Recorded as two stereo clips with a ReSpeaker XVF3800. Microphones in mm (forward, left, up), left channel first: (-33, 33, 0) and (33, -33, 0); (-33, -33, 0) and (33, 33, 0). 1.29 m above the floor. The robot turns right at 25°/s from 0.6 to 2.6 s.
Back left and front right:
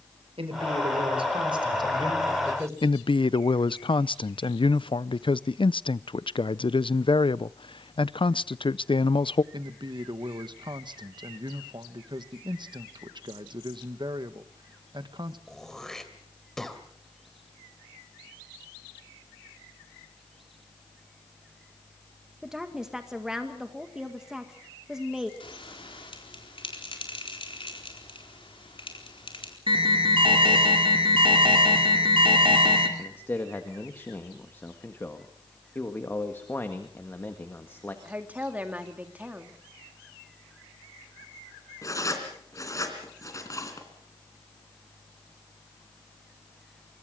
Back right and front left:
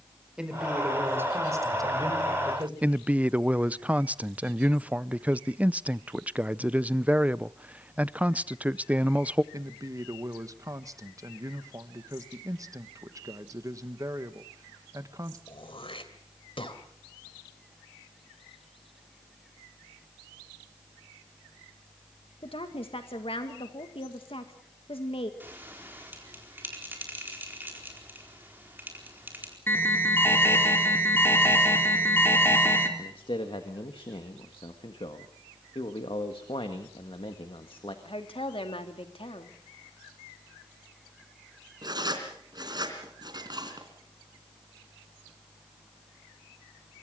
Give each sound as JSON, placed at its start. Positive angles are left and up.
{"t": 0.4, "sound": "a man speaking", "azimuth_deg": -35, "distance_m": 4.5}
{"t": 2.8, "sound": "a man speaking", "azimuth_deg": 120, "distance_m": 0.5}
{"t": 9.5, "sound": "a man speaking", "azimuth_deg": -10, "distance_m": 1.4}
{"t": 15.5, "sound": "throat clearing", "azimuth_deg": -140, "distance_m": 2.0}
{"t": 22.4, "sound": "a woman speaking", "azimuth_deg": -130, "distance_m": 1.8}
{"t": 25.4, "sound": "a bell", "azimuth_deg": 115, "distance_m": 4.0}
{"t": 29.7, "sound": "an alarm", "azimuth_deg": -70, "distance_m": 3.0}
{"t": 33.0, "sound": "a man speaking", "azimuth_deg": -160, "distance_m": 1.7}
{"t": 38.0, "sound": "a woman speaking", "azimuth_deg": -120, "distance_m": 2.0}
{"t": 41.8, "sound": "writing", "azimuth_deg": 85, "distance_m": 3.0}